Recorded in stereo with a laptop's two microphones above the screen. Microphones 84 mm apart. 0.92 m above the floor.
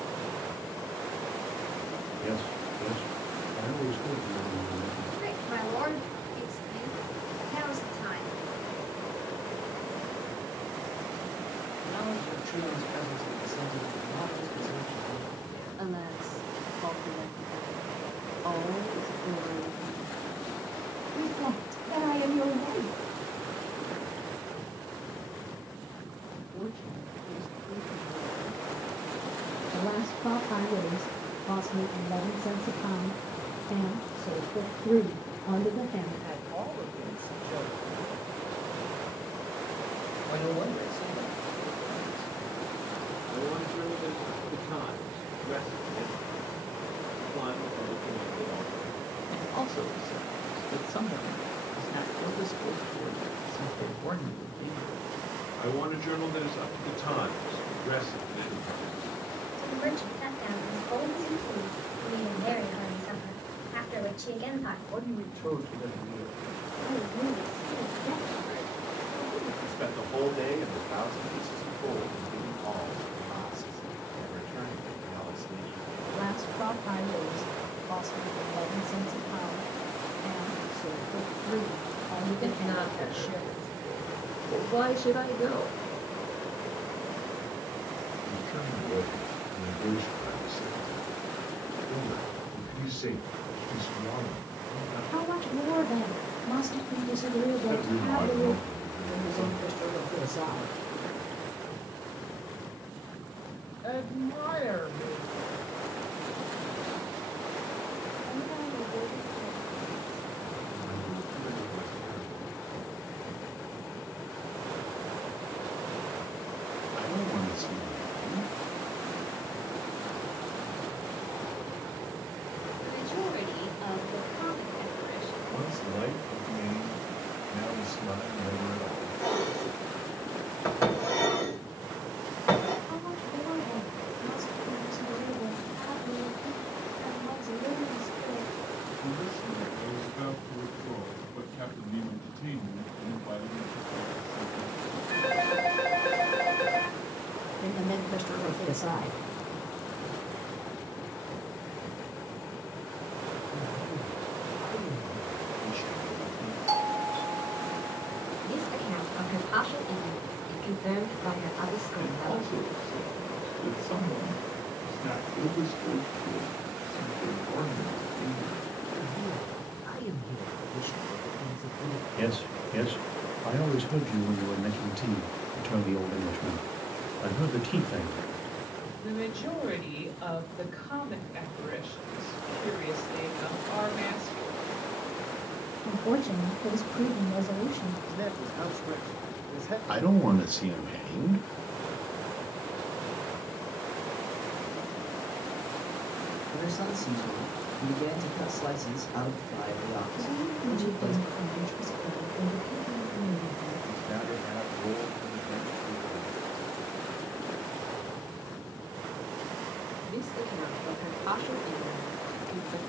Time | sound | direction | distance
2.2 | a man speaking | 5° right (ahead or behind) | 1.2 m
5.2 | a woman speaking | centre (ahead or behind) | 1.4 m
11.8 | a man speaking | 50° left (ahead or behind) | 1.6 m
15.8 | a woman speaking | 50° right (ahead or behind) | 0.6 m
21.1 | a woman speaking | 50° right (ahead or behind) | 1.0 m
26.3 | a woman speaking | 10° left (ahead or behind) | 1.6 m
29.7 | a woman speaking | 25° left (ahead or behind) | 0.6 m
36.2 | a man speaking | 20° right (ahead or behind) | 0.6 m
40.3 | a man speaking | 75° left (ahead or behind) | 1.3 m
43.3 | a man speaking | 30° right (ahead or behind) | 1.2 m
49.3 | a man speaking | 50° left (ahead or behind) | 0.5 m
55.6 | a man speaking | 60° left (ahead or behind) | 1.2 m
59.6 | a woman speaking | 45° left (ahead or behind) | 2 m
64.9 | a man speaking | 30° left (ahead or behind) | 2 m
66.8 | a woman speaking | 35° left (ahead or behind) | 1.6 m
69.6 | a man speaking | 10° right (ahead or behind) | 1.5 m
76.1 | a woman speaking | 5° right (ahead or behind) | 0.8 m
82.4 | a woman speaking | 35° left (ahead or behind) | 1.0 m
88.2 | a man speaking | 60° left (ahead or behind) | 1.5 m
95.1 | a woman speaking | 20° left (ahead or behind) | 1.4 m
97.7 | a man speaking | 50° left (ahead or behind) | 2.0 m
99.1 | a woman speaking | 45° left (ahead or behind) | 1.4 m
103.8 | a woman speaking | 50° left (ahead or behind) | 0.8 m
108.2 | a woman speaking | 35° left (ahead or behind) | 1.6 m
110.7 | a man speaking | 40° left (ahead or behind) | 2.5 m
117.0 | a man speaking | 20° right (ahead or behind) | 0.7 m
122.8 | a woman speaking | 70° left (ahead or behind) | 1.3 m
125.5 | a man speaking | 5° left (ahead or behind) | 1.8 m
129.2 | dishes clattering | 30° left (ahead or behind) | 1.1 m
132.9 | a woman speaking | centre (ahead or behind) | 1.6 m
139.0 | a man speaking | 30° left (ahead or behind) | 1.6 m
145.1 | a phone ringing | 30° left (ahead or behind) | 1.3 m
147.6 | a woman speaking | 20° left (ahead or behind) | 1.0 m
153.5 | a man speaking | 25° left (ahead or behind) | 1.1 m
156.7 | a doorbell | 40° right (ahead or behind) | 0.8 m
158.4 | a woman speaking | 5° right (ahead or behind) | 1.9 m
162.0 | a man speaking | 30° left (ahead or behind) | 2 m
168.9 | a man speaking | 30° left (ahead or behind) | 0.6 m
172.2 | a man speaking | 5° left (ahead or behind) | 0.8 m
179.0 | a woman speaking | 5° left (ahead or behind) | 1.6 m
185.8 | a woman speaking | 45° left (ahead or behind) | 0.7 m
188.0 | a man speaking | 35° right (ahead or behind) | 0.5 m
189.9 | a man speaking | 15° right (ahead or behind) | 0.5 m
196.5 | a man speaking | 45° left (ahead or behind) | 1.0 m
200.2 | a woman speaking | 40° left (ahead or behind) | 1.0 m
203.9 | a man speaking | 25° right (ahead or behind) | 0.7 m
210.1 | a woman speaking | 55° right (ahead or behind) | 0.7 m